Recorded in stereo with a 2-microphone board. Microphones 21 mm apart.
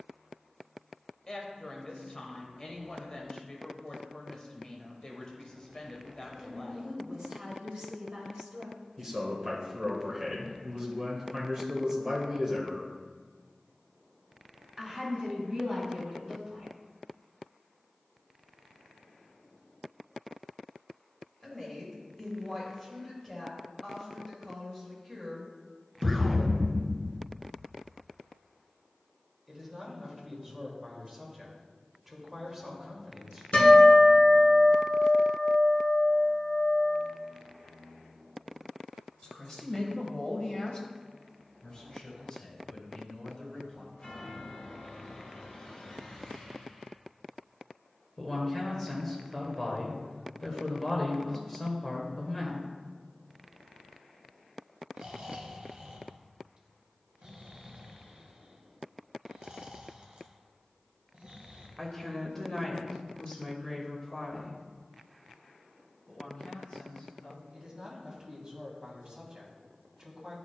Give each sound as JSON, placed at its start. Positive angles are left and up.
{"t": 1.3, "sound": "a woman speaking", "side_deg": 35, "distance_m": 1.0}
{"t": 6.2, "sound": "a woman speaking", "side_deg": -40, "distance_m": 1.2}
{"t": 9.0, "sound": "a man speaking", "side_deg": -30, "distance_m": 1.1}
{"t": 14.8, "sound": "a woman speaking", "side_deg": -20, "distance_m": 2.5}
{"t": 21.4, "sound": "a woman speaking", "side_deg": 10, "distance_m": 1.6}
{"t": 26.0, "sound": "an explosion", "side_deg": -5, "distance_m": 0.8}
{"t": 29.5, "sound": "a man speaking", "side_deg": -25, "distance_m": 1.5}
{"t": 33.5, "sound": "a guitar", "side_deg": 80, "distance_m": 2.0}
{"t": 39.2, "sound": "a man speaking", "side_deg": 30, "distance_m": 1.3}
{"t": 41.6, "sound": "a man speaking", "side_deg": 35, "distance_m": 2.0}
{"t": 44.0, "sound": "a chime", "side_deg": 45, "distance_m": 2.0}
{"t": 48.2, "sound": "a man speaking", "side_deg": 15, "distance_m": 1.0}
{"t": 55.0, "sound": "snoring", "side_deg": -60, "distance_m": 1.1}
{"t": 61.8, "sound": "a woman speaking", "side_deg": 15, "distance_m": 1.2}
{"t": 66.1, "sound": "a man speaking", "side_deg": 50, "distance_m": 1.8}
{"t": 67.5, "sound": "a man speaking", "side_deg": -45, "distance_m": 1.7}